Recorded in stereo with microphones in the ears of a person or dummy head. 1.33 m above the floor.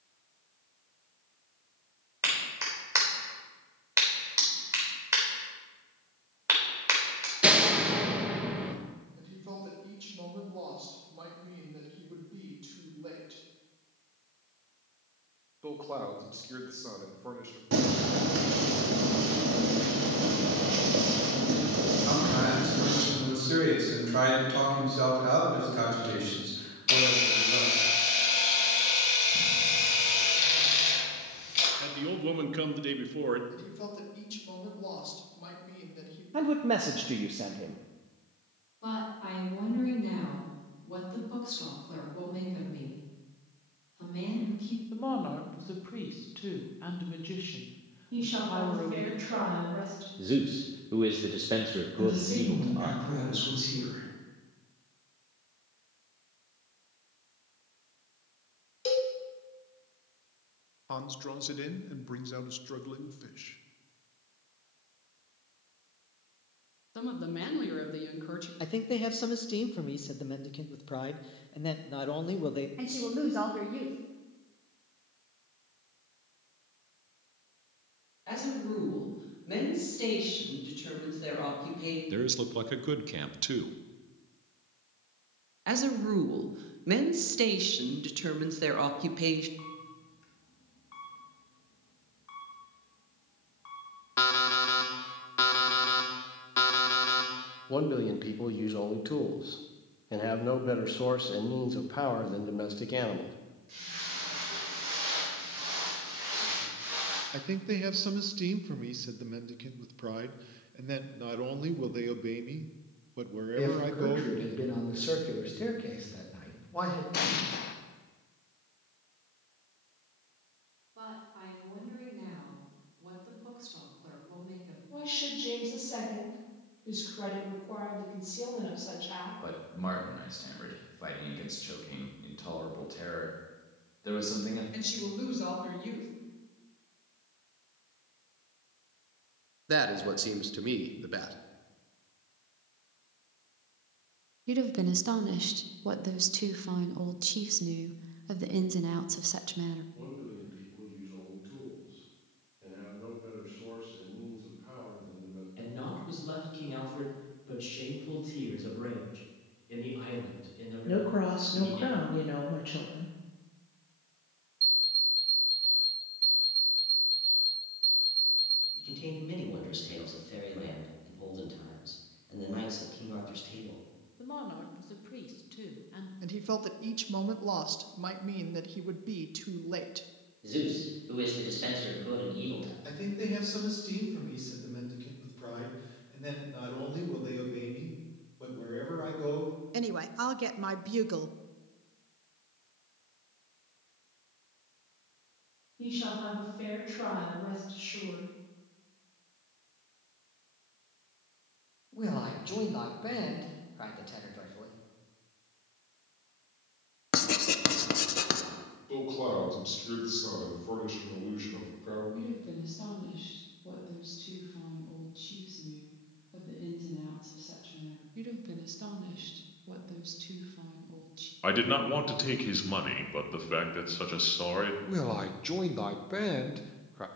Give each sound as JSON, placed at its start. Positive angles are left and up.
{"t": 2.2, "sound": "a clap", "side_deg": -20, "distance_m": 3.5}
{"t": 7.4, "sound": "a door slam", "side_deg": -5, "distance_m": 1.0}
{"t": 9.2, "sound": "a woman speaking", "side_deg": -30, "distance_m": 2.0}
{"t": 15.6, "sound": "a man speaking", "side_deg": -15, "distance_m": 1.4}
{"t": 17.7, "sound": "boiling", "side_deg": -70, "distance_m": 1.9}
{"t": 22.1, "sound": "a man speaking", "side_deg": -60, "distance_m": 3.5}
{"t": 26.9, "sound": "a camera shutter", "side_deg": 50, "distance_m": 4.5}
{"t": 31.8, "sound": "a man speaking", "side_deg": -55, "distance_m": 1.0}
{"t": 33.5, "sound": "a woman speaking", "side_deg": 50, "distance_m": 3.0}
{"t": 36.3, "sound": "a man speaking", "side_deg": -30, "distance_m": 0.6}
{"t": 38.8, "sound": "a woman speaking", "side_deg": 60, "distance_m": 4.0}
{"t": 44.9, "sound": "a woman speaking", "side_deg": 10, "distance_m": 1.4}
{"t": 48.1, "sound": "a woman speaking", "side_deg": -60, "distance_m": 2.5}
{"t": 50.2, "sound": "a man speaking", "side_deg": -20, "distance_m": 0.8}
{"t": 52.0, "sound": "a woman speaking", "side_deg": -40, "distance_m": 4.5}
{"t": 58.9, "sound": "a cowbell", "side_deg": 30, "distance_m": 1.9}
{"t": 60.9, "sound": "a man speaking", "side_deg": 70, "distance_m": 0.8}
{"t": 67.0, "sound": "a woman speaking", "side_deg": 75, "distance_m": 1.2}
{"t": 68.6, "sound": "a man speaking", "side_deg": 25, "distance_m": 0.6}
{"t": 72.8, "sound": "a woman speaking", "side_deg": -15, "distance_m": 1.2}
{"t": 78.3, "sound": "a woman speaking", "side_deg": 25, "distance_m": 6.0}
{"t": 82.1, "sound": "a man speaking", "side_deg": -65, "distance_m": 0.6}
{"t": 85.7, "sound": "a woman speaking", "side_deg": -65, "distance_m": 0.8}
{"t": 89.6, "sound": "a camera shutter", "side_deg": 75, "distance_m": 1.3}
{"t": 94.2, "sound": "an alarm clock", "side_deg": 15, "distance_m": 1.3}
{"t": 97.7, "sound": "a man speaking", "side_deg": 20, "distance_m": 0.7}
{"t": 103.7, "sound": "footsteps", "side_deg": -50, "distance_m": 4.0}
{"t": 107.3, "sound": "a man speaking", "side_deg": -50, "distance_m": 0.6}
{"t": 113.6, "sound": "a man speaking", "side_deg": 5, "distance_m": 1.9}
{"t": 117.1, "sound": "an explosion", "side_deg": 50, "distance_m": 0.7}
{"t": 121.0, "sound": "a woman speaking", "side_deg": -60, "distance_m": 3.0}
{"t": 124.9, "sound": "a woman speaking", "side_deg": 30, "distance_m": 6.0}
{"t": 129.4, "sound": "a man speaking", "side_deg": 20, "distance_m": 1.5}
{"t": 134.7, "sound": "a woman speaking", "side_deg": 45, "distance_m": 4.0}
{"t": 139.7, "sound": "a man speaking", "side_deg": -60, "distance_m": 0.7}
{"t": 144.5, "sound": "a woman speaking", "side_deg": -70, "distance_m": 0.6}
{"t": 149.9, "sound": "a man speaking", "side_deg": -20, "distance_m": 4.5}
{"t": 155.6, "sound": "a man speaking", "side_deg": 45, "distance_m": 3.0}
{"t": 160.9, "sound": "a woman speaking", "side_deg": 50, "distance_m": 1.0}
{"t": 164.6, "sound": "an alarm clock", "side_deg": -80, "distance_m": 2.5}
{"t": 168.7, "sound": "a man speaking", "side_deg": 55, "distance_m": 5.5}
{"t": 174.2, "sound": "a woman speaking", "side_deg": 50, "distance_m": 1.3}
{"t": 176.2, "sound": "a woman speaking", "side_deg": -75, "distance_m": 0.6}
{"t": 180.4, "sound": "a man speaking", "side_deg": -50, "distance_m": 2.5}
{"t": 182.8, "sound": "a man speaking", "side_deg": 15, "distance_m": 6.0}
{"t": 189.7, "sound": "a woman speaking", "side_deg": -60, "distance_m": 0.5}
{"t": 195.8, "sound": "a woman speaking", "side_deg": 55, "distance_m": 3.5}
{"t": 201.9, "sound": "a man speaking", "side_deg": 25, "distance_m": 1.6}
{"t": 207.1, "sound": "writing", "side_deg": 50, "distance_m": 0.8}
{"t": 208.9, "sound": "a man speaking", "side_deg": 40, "distance_m": 5.0}
{"t": 212.1, "sound": "a woman speaking", "side_deg": 30, "distance_m": 2.0}
{"t": 218.2, "sound": "a woman speaking", "side_deg": -45, "distance_m": 1.7}
{"t": 221.4, "sound": "a man speaking", "side_deg": 10, "distance_m": 1.2}
{"t": 224.8, "sound": "a man speaking", "side_deg": 5, "distance_m": 0.6}